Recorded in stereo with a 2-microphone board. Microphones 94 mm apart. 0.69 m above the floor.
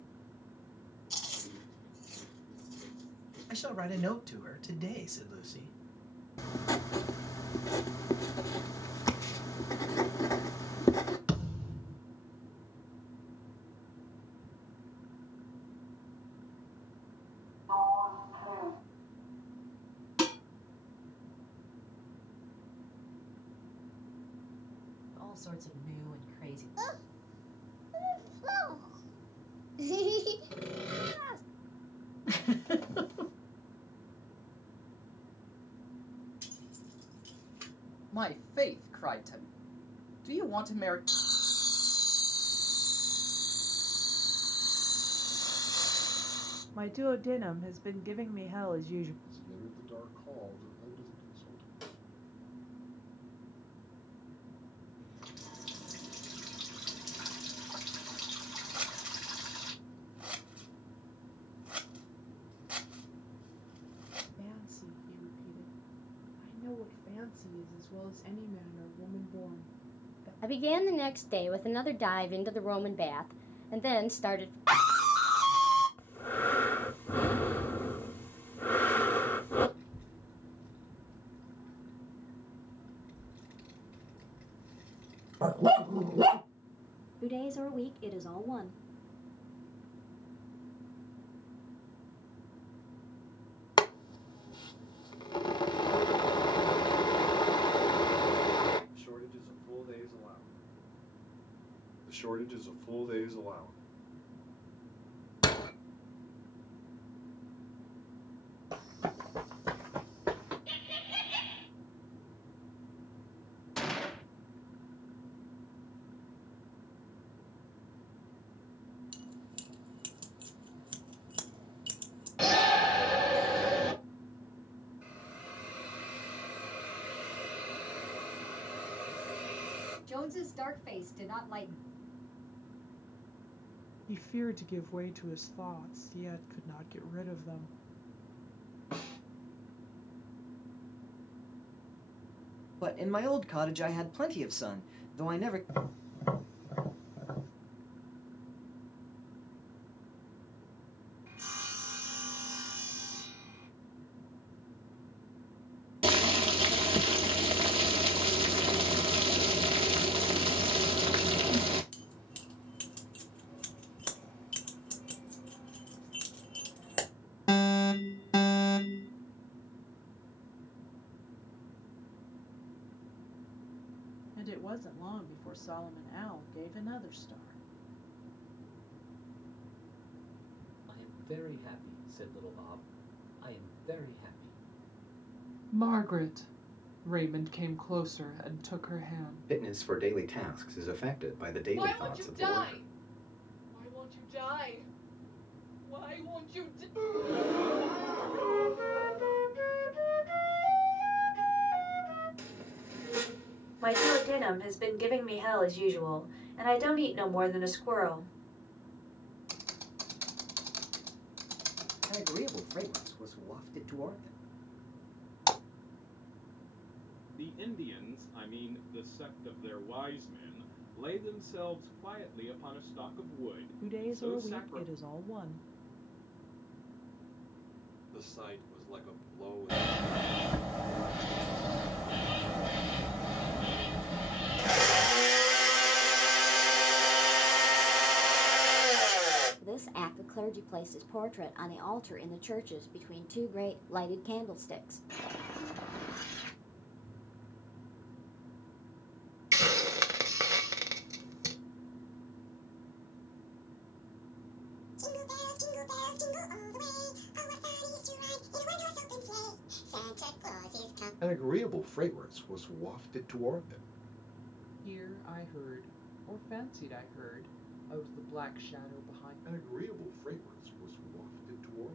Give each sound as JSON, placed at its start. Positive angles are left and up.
{"t": 1.1, "sound": "chewing", "side_deg": 5, "distance_m": 3.5}
{"t": 3.5, "sound": "a man speaking", "side_deg": 0, "distance_m": 3.0}
{"t": 6.4, "sound": "writing", "side_deg": 35, "distance_m": 0.6}
{"t": 11.3, "sound": "a thud", "side_deg": -10, "distance_m": 3.5}
{"t": 17.7, "sound": "a sliding door", "side_deg": -55, "distance_m": 1.0}
{"t": 20.2, "sound": "dishes clattering", "side_deg": 0, "distance_m": 3.5}
{"t": 25.1, "sound": "a woman speaking", "side_deg": 0, "distance_m": 3.0}
{"t": 26.8, "sound": "a child speaking", "side_deg": -40, "distance_m": 0.7}
{"t": 30.5, "sound": "sawing", "side_deg": 15, "distance_m": 2.0}
{"t": 32.3, "sound": "a giggle", "side_deg": 30, "distance_m": 0.9}
{"t": 36.4, "sound": "keys jangling", "side_deg": -25, "distance_m": 1.7}
{"t": 38.1, "sound": "a man speaking", "side_deg": 35, "distance_m": 0.9}
{"t": 41.1, "sound": "laughter", "side_deg": 40, "distance_m": 0.7}
{"t": 46.8, "sound": "a woman speaking", "side_deg": -30, "distance_m": 0.6}
{"t": 49.2, "sound": "a man speaking", "side_deg": 10, "distance_m": 3.5}
{"t": 51.8, "sound": "a snare drum", "side_deg": 0, "distance_m": 2.5}
{"t": 55.0, "sound": "a running tap", "side_deg": 0, "distance_m": 2.0}
{"t": 58.7, "sound": "scissors", "side_deg": -15, "distance_m": 1.0}
{"t": 64.4, "sound": "a woman speaking", "side_deg": 15, "distance_m": 1.1}
{"t": 70.4, "sound": "a woman speaking", "side_deg": 25, "distance_m": 0.5}
{"t": 74.7, "sound": "a scream", "side_deg": 0, "distance_m": 3.0}
{"t": 76.0, "sound": "breathing", "side_deg": 20, "distance_m": 0.6}
{"t": 79.8, "sound": "a child speaking", "side_deg": -15, "distance_m": 4.0}
{"t": 85.4, "sound": "a dog barking", "side_deg": -45, "distance_m": 0.6}
{"t": 87.2, "sound": "a woman speaking", "side_deg": 5, "distance_m": 0.8}
{"t": 93.8, "sound": "boiling", "side_deg": 50, "distance_m": 0.5}
{"t": 98.9, "sound": "a man speaking", "side_deg": 10, "distance_m": 1.4}
{"t": 102.1, "sound": "a man speaking", "side_deg": -5, "distance_m": 2.0}
{"t": 105.4, "sound": "a door slam", "side_deg": 50, "distance_m": 0.6}
{"t": 108.7, "sound": "running footsteps", "side_deg": -45, "distance_m": 1.4}
{"t": 110.7, "sound": "laughter", "side_deg": 10, "distance_m": 3.0}
{"t": 113.8, "sound": "a gunshot", "side_deg": 5, "distance_m": 0.7}
{"t": 119.1, "sound": "keys jangling", "side_deg": -60, "distance_m": 0.7}
{"t": 122.4, "sound": "a shout", "side_deg": 5, "distance_m": 2.5}
{"t": 125.0, "sound": "a hiss", "side_deg": -15, "distance_m": 4.0}
{"t": 130.1, "sound": "a woman speaking", "side_deg": 5, "distance_m": 3.0}
{"t": 134.1, "sound": "a woman speaking", "side_deg": 25, "distance_m": 0.5}
{"t": 138.9, "sound": "a snare drum", "side_deg": 15, "distance_m": 2.0}
{"t": 142.8, "sound": "a man speaking", "side_deg": -10, "distance_m": 1.0}
{"t": 145.7, "sound": "tapping", "side_deg": 30, "distance_m": 0.9}
{"t": 151.3, "sound": "sawing", "side_deg": -30, "distance_m": 0.8}
{"t": 156.0, "sound": "boiling", "side_deg": -75, "distance_m": 0.9}
{"t": 161.9, "sound": "keys jangling", "side_deg": 10, "distance_m": 1.4}
{"t": 167.5, "sound": "an alarm", "side_deg": 40, "distance_m": 0.8}
{"t": 174.4, "sound": "a woman speaking", "side_deg": 40, "distance_m": 0.9}
{"t": 180.9, "sound": "a man speaking", "side_deg": -40, "distance_m": 1.5}
{"t": 185.7, "sound": "a woman speaking", "side_deg": -40, "distance_m": 1.0}
{"t": 189.5, "sound": "a man speaking", "side_deg": -15, "distance_m": 1.8}
{"t": 191.8, "sound": "a shout", "side_deg": 10, "distance_m": 3.5}
{"t": 196.9, "sound": "a gasp", "side_deg": -25, "distance_m": 1.1}
{"t": 198.4, "sound": "a flute", "side_deg": -10, "distance_m": 3.0}
{"t": 202.4, "sound": "a squeak", "side_deg": -25, "distance_m": 0.8}
{"t": 203.8, "sound": "a woman speaking", "side_deg": -10, "distance_m": 4.0}
{"t": 209.5, "sound": "typing on a keyboard", "side_deg": -25, "distance_m": 0.8}
{"t": 212.1, "sound": "a man speaking", "side_deg": -35, "distance_m": 2.0}
{"t": 215.5, "sound": "a splash", "side_deg": 45, "distance_m": 0.9}
{"t": 217.3, "sound": "a man speaking", "side_deg": -30, "distance_m": 1.2}
{"t": 223.8, "sound": "a woman speaking", "side_deg": -10, "distance_m": 0.5}
{"t": 228.1, "sound": "a man speaking", "side_deg": -10, "distance_m": 1.8}
{"t": 229.7, "sound": "a bird", "side_deg": -5, "distance_m": 4.0}
{"t": 234.6, "sound": "a blender", "side_deg": 0, "distance_m": 2.5}
{"t": 239.6, "sound": "a woman speaking", "side_deg": 20, "distance_m": 0.7}
{"t": 245.1, "sound": "a whoosh", "side_deg": 25, "distance_m": 1.5}
{"t": 249.5, "sound": "a hiss", "side_deg": -35, "distance_m": 0.5}
{"t": 255.0, "sound": "singing", "side_deg": 40, "distance_m": 0.8}
{"t": 261.2, "sound": "a man speaking", "side_deg": 0, "distance_m": 1.1}
{"t": 264.8, "sound": "a woman speaking", "side_deg": 20, "distance_m": 1.1}
{"t": 269.4, "sound": "a man speaking", "side_deg": -25, "distance_m": 2.5}